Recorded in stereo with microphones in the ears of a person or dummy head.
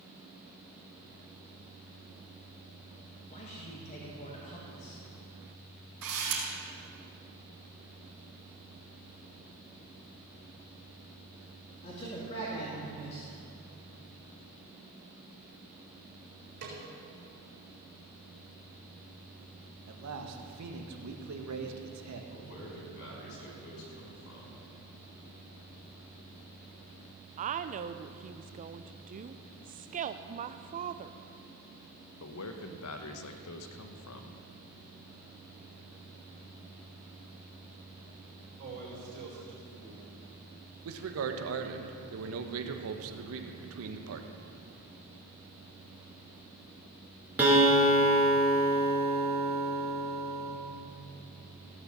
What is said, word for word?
The Phoenix weakly raised its head. Where did Barry's echoes come from? I know what he was going to do. Scalp my father. But where could batteries like those come from? Oh, it was still such a fool. With regard to Ireland, there were no greater hopes of agreement between the parties.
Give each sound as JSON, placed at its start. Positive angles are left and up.
{"t": 3.3, "sound": "a man speaking", "side_deg": 35, "distance_m": 1.7}
{"t": 6.0, "sound": "a camera shutter", "side_deg": -75, "distance_m": 4.0}
{"t": 11.8, "sound": "a man speaking", "side_deg": 35, "distance_m": 2.0}
{"t": 16.6, "sound": "a snare drum", "side_deg": -55, "distance_m": 3.5}
{"t": 19.9, "sound": "a man speaking", "side_deg": -80, "distance_m": 1.6}
{"t": 22.3, "sound": "a man speaking", "side_deg": 65, "distance_m": 6.0}
{"t": 27.4, "sound": "a woman speaking", "side_deg": -35, "distance_m": 0.5}
{"t": 32.2, "sound": "a man speaking", "side_deg": 70, "distance_m": 1.1}
{"t": 38.6, "sound": "a man speaking", "side_deg": -55, "distance_m": 3.5}
{"t": 40.9, "sound": "a man speaking", "side_deg": -75, "distance_m": 1.3}
{"t": 47.4, "sound": "a guitar", "side_deg": -10, "distance_m": 3.5}